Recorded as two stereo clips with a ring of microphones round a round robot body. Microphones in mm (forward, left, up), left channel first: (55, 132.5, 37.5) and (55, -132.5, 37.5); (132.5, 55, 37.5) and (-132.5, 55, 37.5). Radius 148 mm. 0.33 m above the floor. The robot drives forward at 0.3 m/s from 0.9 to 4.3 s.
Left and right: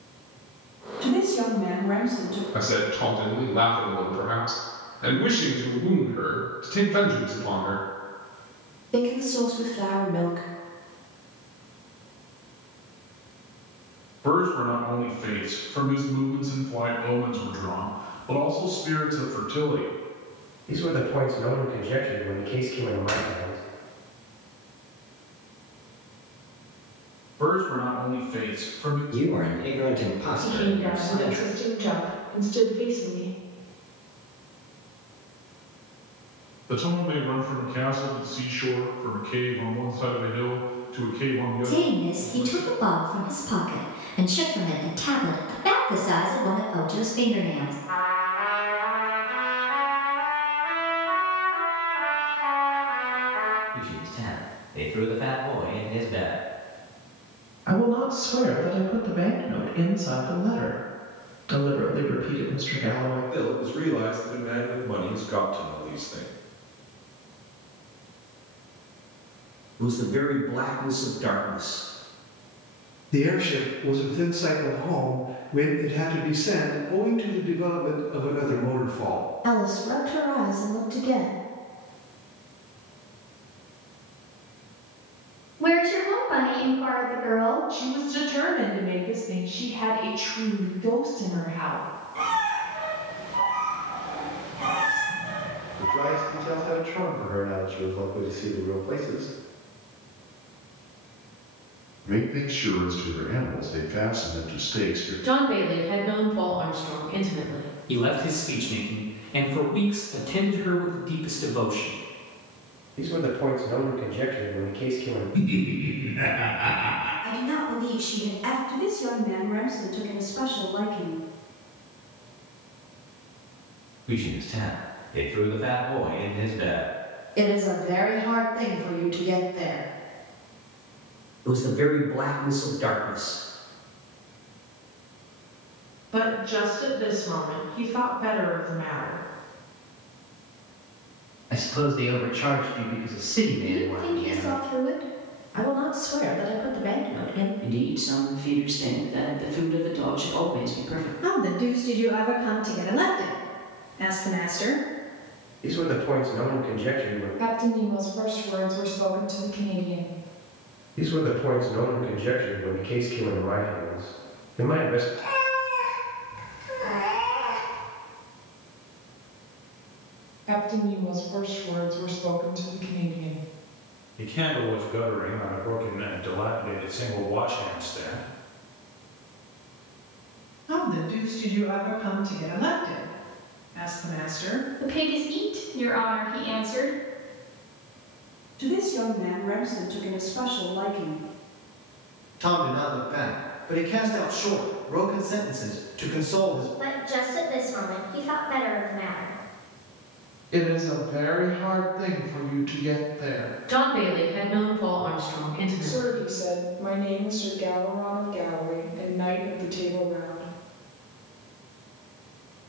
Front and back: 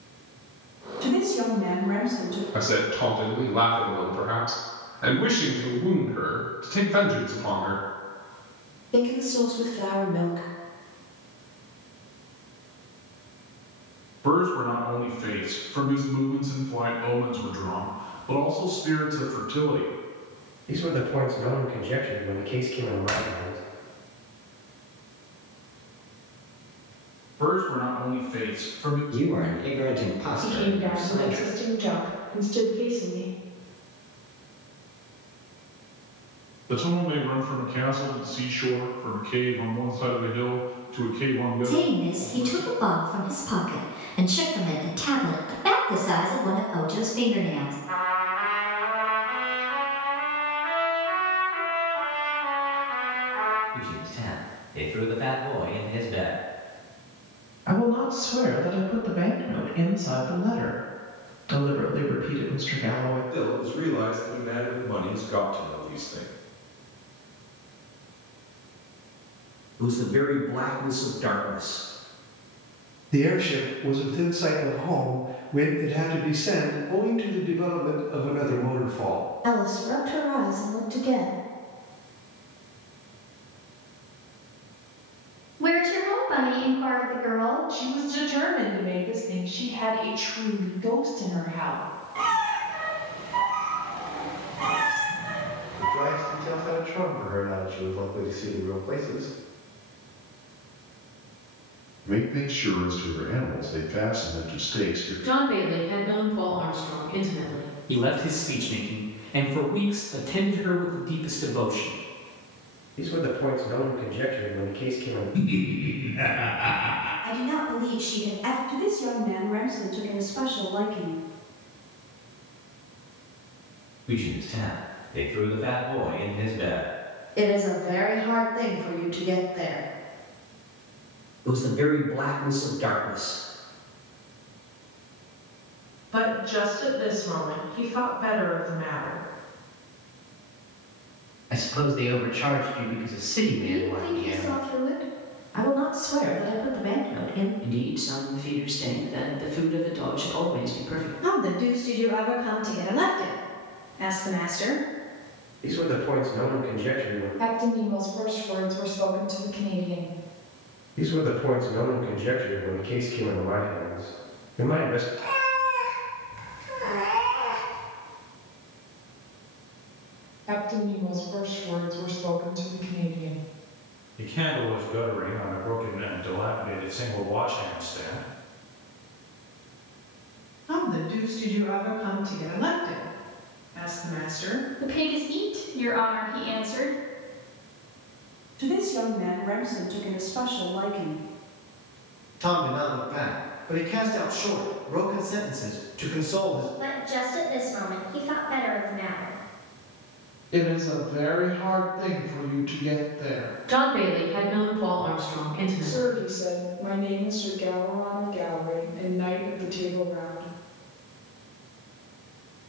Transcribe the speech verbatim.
To this young man Remsen took, I said tauntingly, laughing a little perhaps, and wishing to wound her, to take vengeance upon her. Thicken the sauce with flour and milk. Birds were not only faced, from whose movements in flight omens were drawn, but also spirits of fertility. These were the points no one conjectured when the case came into my hands. Birds were not only faced, from whose... You are an ignorant impostor. He came down with a twisting jump and stood facing me. The tunnel may run from a castle to the seashore, from a cave on one side of a hill to a cave on the other. Saying this, he took a bottle from his pocket and shook from it a tablet about the size of one of Ojo's fingernails. Ephesians ten. They threw the fat boy into his bed. I will not swear that I put the banknote inside the letter, deliberately repeated Mister Galloway. Still, it was realized that a man with money has got to know these things. It was the very blackness of darkness. The airship was within sight of home when it had to descend owing to the development of another motor fault. Alice rubbed her eyes and looked again. Where's your home, Bunny? Inquired the girl. She was determined to make us think she had a truly ghost in her house. The driest details had a charm for her now that she was likely to see the real places. Make things sure as to her animals, they fastened them to stakes to... John Bailey had known Paul Armstrong intimately. He loved his speech-making, and for weeks attended her with the deepest devotion. These were the points no one conjectured when the case came into... I do not believe she had ever... To this young man Remsen took an especial liking. Ephesians ten. They threw the fat boy into his bed. It is a very hard thing for you to get there. It was the very blackness of darkness. But just at this moment, he thought better of the matter. I suppose they overcharged you because a city man wanted the animal. Do you think he saw through it? I will not swear that I put the banknote in. Indeed, some feeders think that the food of a dog should always be perfect. How the deuce did you ever come to get elected? Asked the master. These were the points no one conjectured when... Captain Nemo's first words were spoken to the Canadian. These were the points no one conjectured when the case came into my hands. In my investigation... Captain Nemo's first words were spoken to the Canadian. The candle was guttering on a broken and dilapidated single watch hand stand. How the deuce did you ever come to get elected? Asked the master. The pig's eat, Your Honor, he answered. To this young man Remsen took an especial liking. Tom did not look back, but he cast out short, broken sentences to console his... But just at this moment, he thought better of the matter. It is a very hard thing for you to get there. John Bailey had known Paul Armstrong intimately. Sir, he said, my name is Sir Galeron of Galloway, and Knight of the Table Round.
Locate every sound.
1.0 s a woman speaking: 175° right, 0.9 m
2.5 s a man speaking: 120° left, 1.4 m; by 7.8 s 145° left, 1.7 m
8.9 s a woman speaking: 10° left, 0.8 m
14.2 s a man speaking: straight behind, 1.8 m
20.7 s a man speaking: 145° right, 1.8 m
23.1 s snoring: 175° left, 0.7 m
27.4 s a man speaking: 155° right, 1.7 m
29.1 s a man speaking: 95° left, 1.1 m
30.4 s a woman speaking: 140° left, 1.6 m
36.7 s a man speaking: 165° right, 1.1 m
41.6 s a woman speaking: 95° left, 1.1 m
47.9 s a trumpet: 175° right, 1.9 m
53.7 s a man speaking: 165° right, 1.4 m
57.7 s a woman speaking: 125° right, 1.4 m
63.3 s a man speaking: 10° right, 1.0 m
69.8 s a man speaking: 120° right, 1.3 m
73.1 s a man speaking: 135° left, 1.4 m
79.4 s a woman speaking: 130° left, 1.1 m
85.6 s a woman speaking: 170° left, 1.1 m
87.7 s a woman speaking: 135° left, 1.2 m
92.2 s a squeak: 160° right, 0.6 m
95.8 s a man speaking: 110° right, 0.8 m
102.0 s a man speaking: 130° right, 1.1 m
105.2 s a woman speaking: 20° right, 0.9 m
107.9 s a man speaking: 60° left, 0.9 m
113.0 s a man speaking: 35° right, 1.1 m
115.3 s laughter: 95° right, 1.6 m
117.2 s a woman speaking: 120° right, 1.8 m
118.7 s a woman speaking: 135° left, 1.7 m
124.1 s a man speaking: 95° right, 1.3 m
127.4 s a woman speaking: 105° right, 1.0 m
131.4 s a man speaking: 155° right, 1.6 m
136.1 s a woman speaking: 160° right, 1.7 m
141.5 s a man speaking: 165° left, 1.5 m
143.6 s a woman speaking: 10° right, 0.8 m
145.5 s a woman speaking: 80° left, 0.9 m
147.6 s a man speaking: 90° right, 0.9 m
151.2 s a woman speaking: 20° left, 1.4 m
155.6 s a man speaking: 175° left, 1.6 m
157.4 s a woman speaking: 105° right, 1.2 m
161.0 s a man speaking: 10° right, 1.6 m
165.1 s a cat meowing: 125° left, 0.7 m
170.5 s a woman speaking: 115° right, 1.1 m
174.2 s a man speaking: 130° left, 1.5 m
180.7 s a woman speaking: 75° right, 1.6 m
184.8 s a woman speaking: straight ahead, 0.9 m
188.6 s a woman speaking: 135° left, 1.5 m
192.4 s a man speaking: 120° right, 1.3 m
196.8 s a woman speaking: 165° right, 1.1 m
200.5 s a woman speaking: 60° right, 1.1 m
203.7 s a woman speaking: 160° left, 1.5 m
205.8 s a woman speaking: 35° right, 0.9 m